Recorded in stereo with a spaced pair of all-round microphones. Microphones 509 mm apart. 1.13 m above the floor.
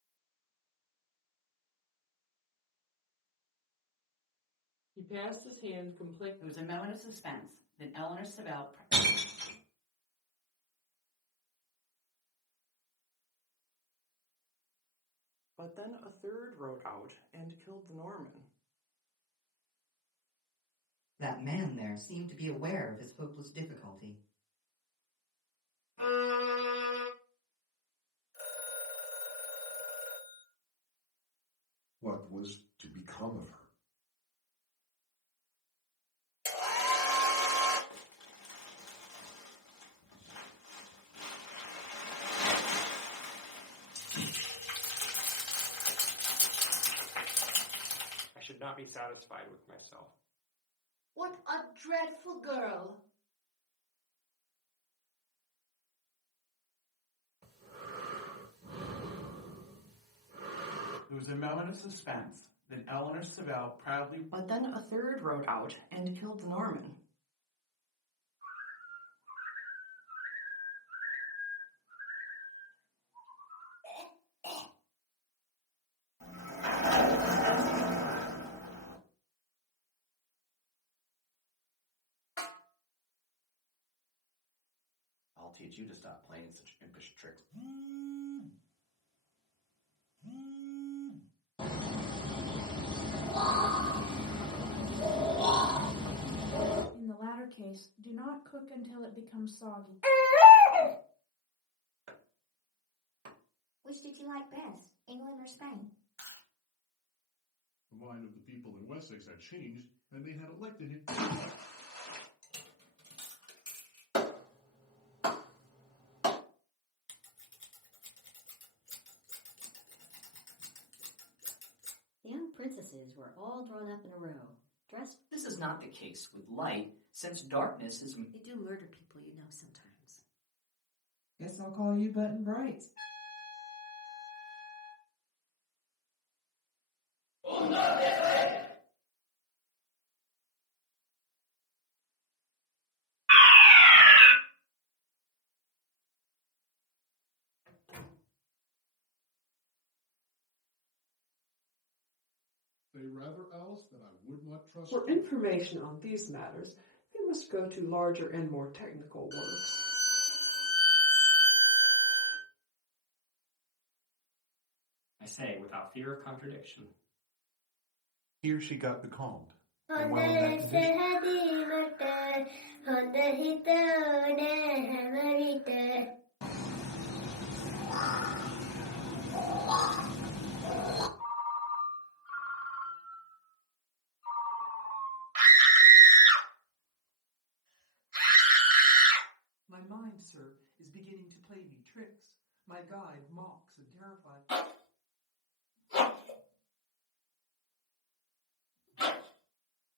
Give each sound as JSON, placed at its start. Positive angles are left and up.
{"t": 5.0, "sound": "a woman speaking", "side_deg": -10, "distance_m": 0.9}
{"t": 6.4, "sound": "a woman speaking", "side_deg": 60, "distance_m": 1.3}
{"t": 8.9, "sound": "breaking glass", "side_deg": -20, "distance_m": 1.0}
{"t": 15.6, "sound": "a woman speaking", "side_deg": -5, "distance_m": 0.5}
{"t": 21.2, "sound": "a man speaking", "side_deg": 25, "distance_m": 1.4}
{"t": 26.0, "sound": "a violin", "side_deg": 15, "distance_m": 1.7}
{"t": 28.3, "sound": "a phone ringing", "side_deg": 20, "distance_m": 1.4}
{"t": 32.0, "sound": "a man speaking", "side_deg": 10, "distance_m": 0.8}
{"t": 36.5, "sound": "a hair dryer", "side_deg": 65, "distance_m": 1.0}
{"t": 37.9, "sound": "crumpling", "side_deg": 60, "distance_m": 0.9}
{"t": 44.0, "sound": "frying", "side_deg": 60, "distance_m": 0.9}
{"t": 48.4, "sound": "a man speaking", "side_deg": 5, "distance_m": 0.6}
{"t": 51.2, "sound": "a woman speaking", "side_deg": -20, "distance_m": 1.0}
{"t": 57.4, "sound": "breathing", "side_deg": -20, "distance_m": 0.8}
{"t": 61.1, "sound": "a woman speaking", "side_deg": 60, "distance_m": 1.0}
{"t": 64.3, "sound": "a woman speaking", "side_deg": -40, "distance_m": 0.6}
{"t": 68.4, "sound": "a bird", "side_deg": -50, "distance_m": 1.4}
{"t": 73.8, "sound": "a cough", "side_deg": 60, "distance_m": 1.2}
{"t": 76.2, "sound": "a sliding door", "side_deg": 40, "distance_m": 1.2}
{"t": 82.4, "sound": "a snare drum", "side_deg": 40, "distance_m": 1.2}
{"t": 85.4, "sound": "a man speaking", "side_deg": 65, "distance_m": 1.2}
{"t": 87.5, "sound": "a phone buzzing", "side_deg": 30, "distance_m": 1.0}
{"t": 91.6, "sound": "laughter", "side_deg": 10, "distance_m": 0.9}
{"t": 96.9, "sound": "a woman speaking", "side_deg": 10, "distance_m": 0.5}
{"t": 100.0, "sound": "a baby crying", "side_deg": -5, "distance_m": 0.7}
{"t": 102.1, "sound": "chopping", "side_deg": -65, "distance_m": 0.7}
{"t": 103.8, "sound": "a woman speaking", "side_deg": -60, "distance_m": 1.0}
{"t": 106.2, "sound": "chewing", "side_deg": -5, "distance_m": 0.9}
{"t": 107.9, "sound": "a man speaking", "side_deg": 40, "distance_m": 0.5}
{"t": 111.1, "sound": "a splash", "side_deg": 20, "distance_m": 1.5}
{"t": 112.4, "sound": "a dropped coin", "side_deg": -10, "distance_m": 1.2}
{"t": 114.1, "sound": "a clap", "side_deg": 25, "distance_m": 0.9}
{"t": 117.1, "sound": "scissors", "side_deg": 25, "distance_m": 0.7}
{"t": 122.2, "sound": "a woman speaking", "side_deg": -10, "distance_m": 0.5}
{"t": 125.3, "sound": "a man speaking", "side_deg": 50, "distance_m": 1.0}
{"t": 128.3, "sound": "a woman speaking", "side_deg": 30, "distance_m": 0.5}
{"t": 131.4, "sound": "a woman speaking", "side_deg": 20, "distance_m": 1.4}
{"t": 133.0, "sound": "a trumpet", "side_deg": 15, "distance_m": 1.5}
{"t": 137.4, "sound": "a shout", "side_deg": 80, "distance_m": 0.7}
{"t": 143.3, "sound": "a fire alarm", "side_deg": -25, "distance_m": 1.0}
{"t": 147.7, "sound": "a microwave", "side_deg": 5, "distance_m": 1.0}
{"t": 152.9, "sound": "a man speaking", "side_deg": 20, "distance_m": 1.5}
{"t": 154.9, "sound": "a woman speaking", "side_deg": 15, "distance_m": 0.6}
{"t": 159.3, "sound": "a violin", "side_deg": 35, "distance_m": 1.2}
{"t": 165.2, "sound": "a man speaking", "side_deg": 70, "distance_m": 1.4}
{"t": 168.4, "sound": "a man speaking", "side_deg": -65, "distance_m": 0.5}
{"t": 169.9, "sound": "singing", "side_deg": -20, "distance_m": 0.8}
{"t": 176.4, "sound": "laughter", "side_deg": 55, "distance_m": 0.6}
{"t": 181.2, "sound": "a ringtone", "side_deg": 40, "distance_m": 0.9}
{"t": 185.3, "sound": "a scream", "side_deg": -40, "distance_m": 0.7}
{"t": 189.7, "sound": "a woman speaking", "side_deg": -30, "distance_m": 1.1}
{"t": 194.5, "sound": "a zipper", "side_deg": 30, "distance_m": 1.4}